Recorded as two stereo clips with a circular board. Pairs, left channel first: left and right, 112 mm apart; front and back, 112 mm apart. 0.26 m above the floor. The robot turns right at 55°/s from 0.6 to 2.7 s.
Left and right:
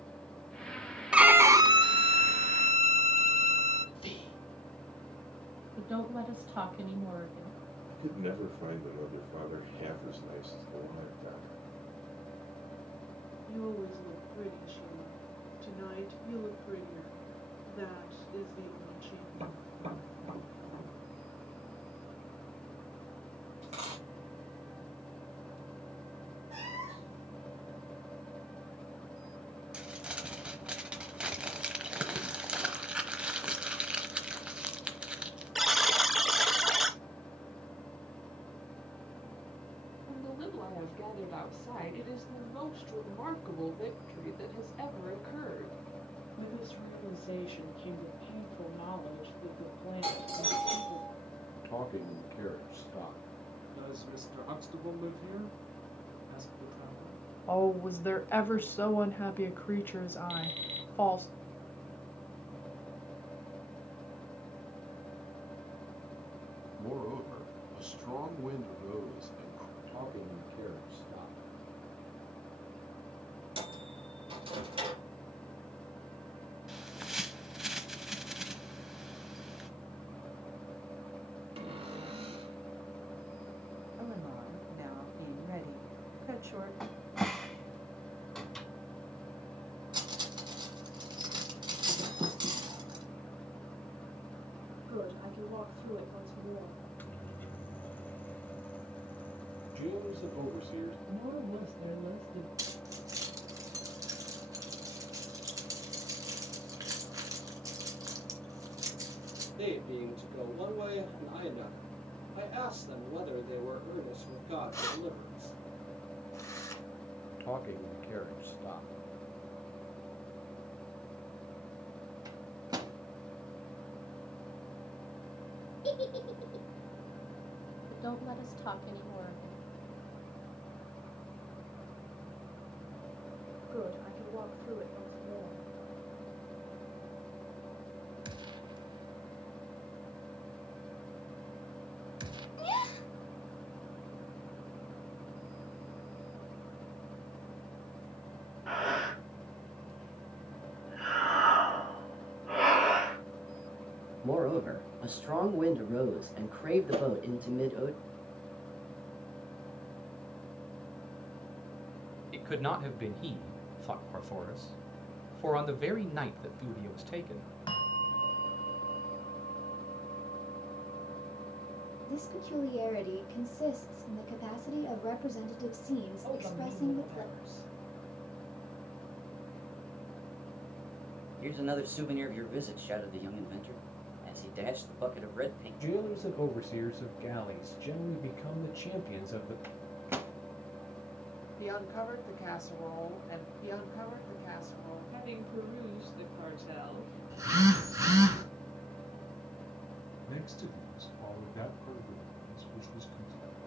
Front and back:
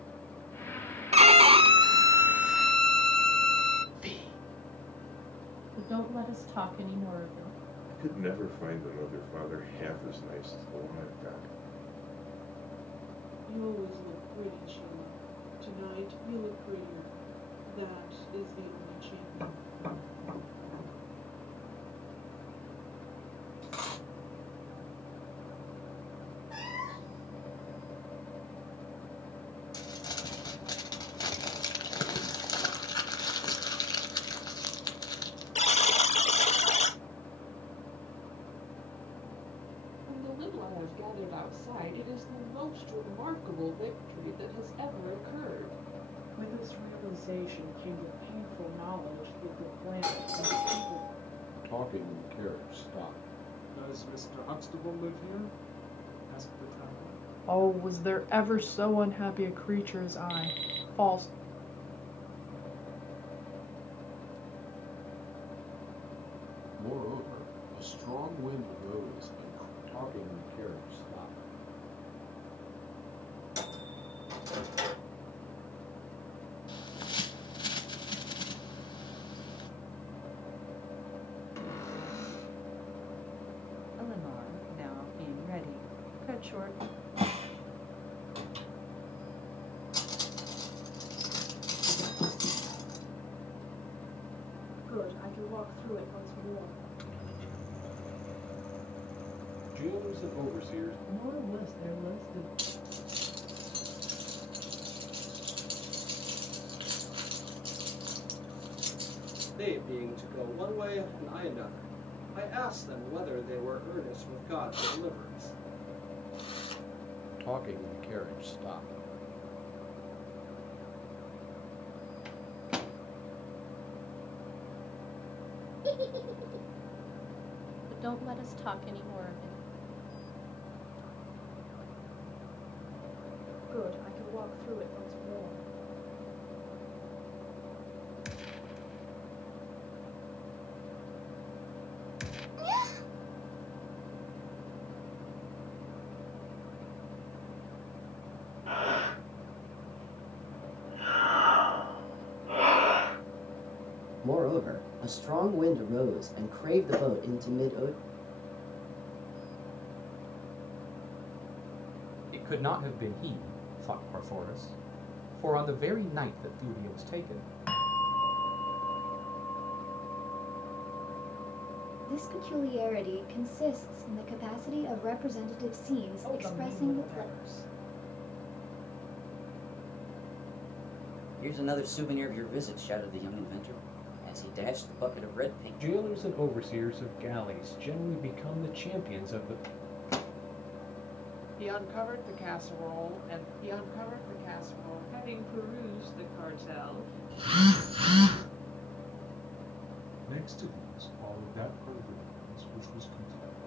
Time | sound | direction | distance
1.1 | a violin | 170° right | 0.5 m
4.0 | whispering | 100° left | 2 m
5.8 | a woman speaking | 150° right | 1.7 m
7.9 | a man speaking | 100° right | 4.5 m
13.5 | a woman speaking | 160° left | 3 m
19.3 | tapping | 105° right | 4.5 m
23.6 | a dropped coin | 85° right | 4 m
26.5 | a cat meowing | 100° right | 3 m
29.7 | crumpling | 15° right | 0.9 m
35.5 | a buzzer | straight ahead | 0.6 m
40.1 | a woman speaking | 175° left | 1.8 m
46.4 | a woman speaking | 120° left | 1.9 m
50.0 | a doorbell | 105° right | 5 m
51.5 | a man speaking | 45° left | 1.3 m
53.7 | a woman speaking | 50° right | 2.5 m
57.5 | a woman speaking | 45° left | 1.0 m
60.3 | an alarm clock | 75° right | 2.5 m
66.8 | a man speaking | 170° right | 1.8 m
69.8 | a man speaking | 65° right | 1.6 m
73.6 | a microwave | 120° right | 3 m
76.7 | a bird | 5° right | 0.8 m
81.6 | a cupboard door | 60° right | 1.4 m
84.0 | a woman speaking | 115° right | 1.0 m
86.8 | a cupboard door | 175° left | 0.9 m
89.9 | cutlery clinking | 50° right | 1.4 m
94.9 | a woman speaking | 65° right | 3.5 m
96.8 | a microwave | 60° left | 0.8 m
99.8 | a man speaking | 105° right | 4.5 m
101.1 | a woman speaking | 85° right | 3.5 m
102.6 | keys jangling | 145° right | 2.5 m
109.6 | a man speaking | 100° right | 4.5 m
114.7 | keys jangling | 30° left | 1.6 m
117.3 | a man speaking | 80° left | 0.9 m
122.2 | a microwave | 100° right | 1.0 m
125.8 | a giggle | 110° left | 1.2 m
127.9 | a woman speaking | 90° left | 1.1 m
133.7 | a woman speaking | 105° right | 1.2 m
138.2 | a gunshot | 95° right | 0.6 m
142.6 | a gasp | 125° left | 0.7 m
148.7 | breathing | straight behind | 1.6 m
154.2 | a man speaking | 160° right | 1.6 m
156.9 | a whoosh | 115° right | 0.7 m
162.3 | a man speaking | 175° right | 1.3 m
167.7 | a bell | 75° left | 0.6 m
172.1 | a woman speaking | 80° left | 1.1 m
176.2 | a woman speaking | 100° right | 5 m
181.4 | a man speaking | 35° right | 1.4 m
185.8 | a man speaking | 75° left | 1.1 m
189.6 | a microwave | 40° right | 0.9 m
191.6 | a woman speaking | 70° left | 1.1 m
193.6 | a woman speaking | 50° left | 1.4 m
195.1 | a woman speaking | 75° right | 3 m
197.3 | a phone buzzing | 150° right | 2.5 m
200.2 | a man speaking | 135° left | 2.5 m